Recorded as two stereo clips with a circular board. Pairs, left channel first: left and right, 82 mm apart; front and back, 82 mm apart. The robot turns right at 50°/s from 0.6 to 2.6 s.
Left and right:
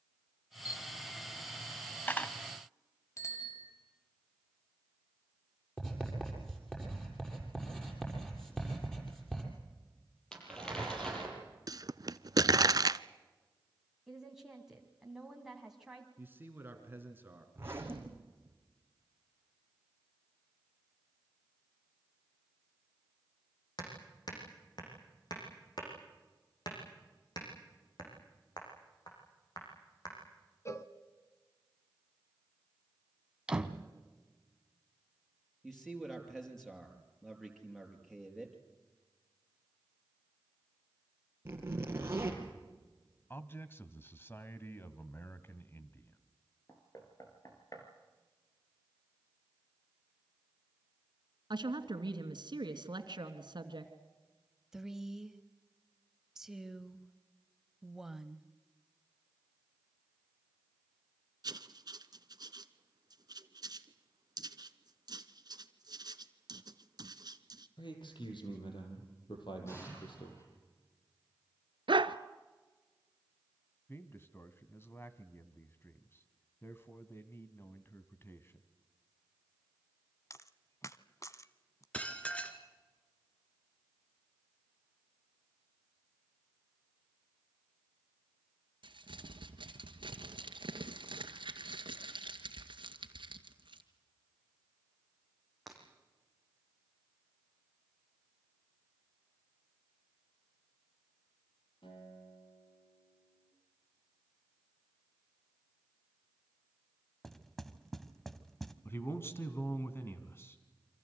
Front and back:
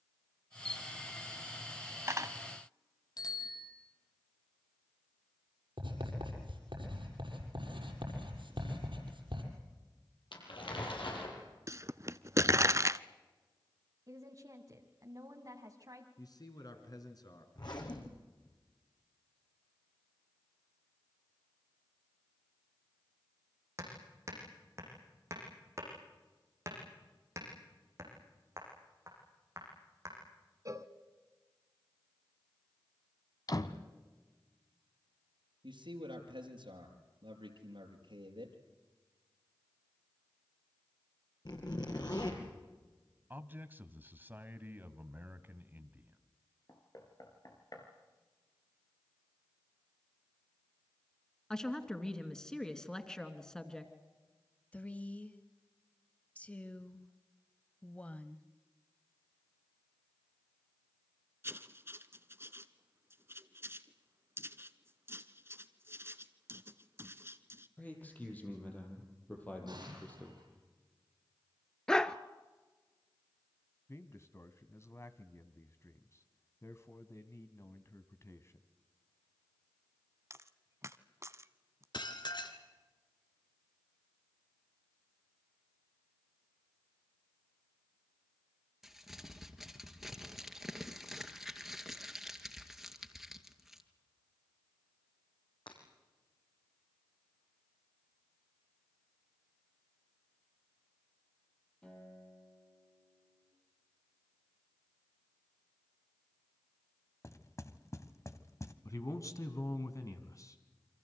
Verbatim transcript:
It is enchanted, and no one that has tried. You see what our peasants are. You see what our peasants are, Mavriki Mavrikevit. Objects of the Society of American Indians. I shall have to read him a serious lecture on the subject. Three, two, one. Pray excuse me, madame, replied Missus Distortion. Dream distortion is lacking in these dreams, therefore they need no interpretation. But he won't stay long with any of us.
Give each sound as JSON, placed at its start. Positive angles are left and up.
{"t": 0.7, "sound": "a camera shutter", "azimuth_deg": 75, "distance_m": 1.1}
{"t": 3.2, "sound": "a bicycle bell", "azimuth_deg": 35, "distance_m": 4.0}
{"t": 5.8, "sound": "writing", "azimuth_deg": 170, "distance_m": 7.0}
{"t": 10.3, "sound": "crumpling", "azimuth_deg": 10, "distance_m": 8.5}
{"t": 11.7, "sound": "a pop", "azimuth_deg": -130, "distance_m": 0.6}
{"t": 14.1, "sound": "a woman speaking", "azimuth_deg": -175, "distance_m": 2.0}
{"t": 16.2, "sound": "a man speaking", "azimuth_deg": -30, "distance_m": 3.5}
{"t": 17.6, "sound": "a zipper", "azimuth_deg": -25, "distance_m": 4.0}
{"t": 23.8, "sound": "hammering", "azimuth_deg": 125, "distance_m": 8.0}
{"t": 30.6, "sound": "a cowbell", "azimuth_deg": 140, "distance_m": 1.3}
{"t": 33.5, "sound": "a door slam", "azimuth_deg": -15, "distance_m": 1.5}
{"t": 35.6, "sound": "a man speaking", "azimuth_deg": 175, "distance_m": 5.0}
{"t": 41.5, "sound": "a zipper", "azimuth_deg": -30, "distance_m": 5.0}
{"t": 43.3, "sound": "a man speaking", "azimuth_deg": 130, "distance_m": 1.4}
{"t": 46.7, "sound": "knocking", "azimuth_deg": 40, "distance_m": 3.5}
{"t": 51.5, "sound": "a woman speaking", "azimuth_deg": -80, "distance_m": 2.5}
{"t": 54.7, "sound": "a woman speaking", "azimuth_deg": -20, "distance_m": 0.9}
{"t": 61.4, "sound": "writing", "azimuth_deg": -120, "distance_m": 1.1}
{"t": 67.8, "sound": "a man speaking", "azimuth_deg": 70, "distance_m": 6.5}
{"t": 69.7, "sound": "an explosion", "azimuth_deg": 145, "distance_m": 8.5}
{"t": 71.9, "sound": "a dog barking", "azimuth_deg": -80, "distance_m": 0.9}
{"t": 73.9, "sound": "a man speaking", "azimuth_deg": 40, "distance_m": 1.8}
{"t": 80.3, "sound": "a dropped coin", "azimuth_deg": 135, "distance_m": 0.9}
{"t": 81.9, "sound": "dishes clattering", "azimuth_deg": 15, "distance_m": 2.5}
{"t": 88.8, "sound": "crumpling", "azimuth_deg": -90, "distance_m": 2.0}
{"t": 95.7, "sound": "breaking glass", "azimuth_deg": 0, "distance_m": 6.0}
{"t": 101.8, "sound": "a guitar", "azimuth_deg": 75, "distance_m": 6.0}
{"t": 107.2, "sound": "knocking", "azimuth_deg": 5, "distance_m": 1.3}
{"t": 108.8, "sound": "a man speaking", "azimuth_deg": 35, "distance_m": 2.5}